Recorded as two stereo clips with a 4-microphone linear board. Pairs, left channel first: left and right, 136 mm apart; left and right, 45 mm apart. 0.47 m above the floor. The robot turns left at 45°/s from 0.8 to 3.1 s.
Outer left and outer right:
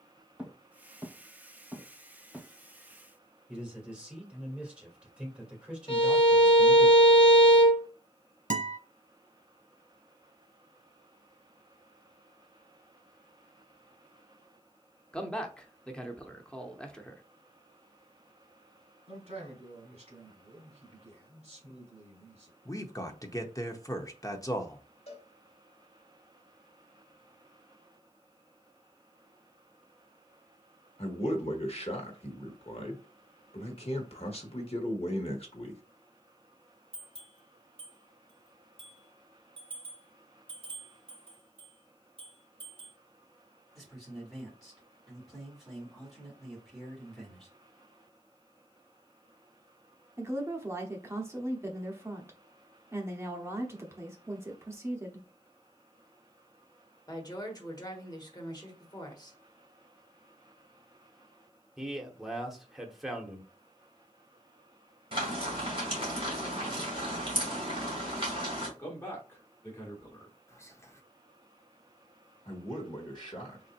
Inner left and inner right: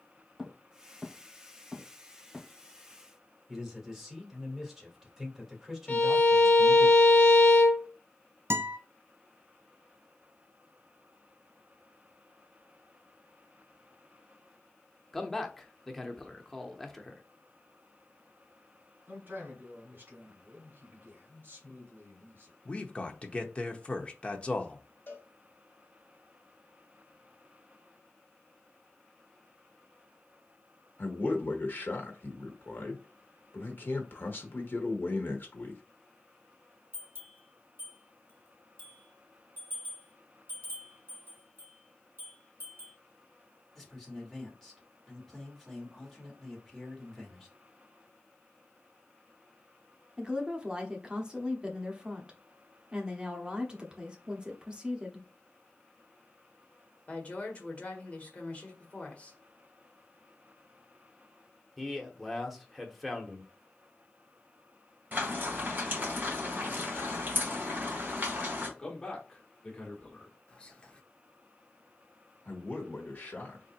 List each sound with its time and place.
0.4 s footsteps: 5° right (ahead or behind), 0.9 m; by 2.5 s 5° left (ahead or behind), 1.2 m
3.5 s a man speaking: 10° right (ahead or behind), 2.0 m
5.9 s a violin: 40° left (ahead or behind), 0.7 m
8.5 s a guitar: 85° right, 0.9 m
15.1 s a man speaking: 5° left (ahead or behind), 0.8 m
19.1 s a man speaking: 50° right (ahead or behind), 2 m
22.6 s a man speaking: 25° left (ahead or behind), 0.7 m
25.1 s a cowbell: 50° left (ahead or behind), 2.0 m
31.0 s a man speaking: 50° left (ahead or behind), 1.2 m
36.9 s a bell: 45° right (ahead or behind), 2 m
43.8 s a man speaking: centre (ahead or behind), 1.8 m
50.2 s a woman speaking: 20° right (ahead or behind), 1.0 m
57.1 s a woman speaking: 30° left (ahead or behind), 1.4 m
61.8 s a man speaking: 5° right (ahead or behind), 0.9 m
65.1 s frying: 40° right (ahead or behind), 2.0 m
68.8 s a man speaking: 15° left (ahead or behind), 1.5 m
70.5 s whispering: 20° left (ahead or behind), 0.8 m
72.5 s a man speaking: 40° left (ahead or behind), 1.4 m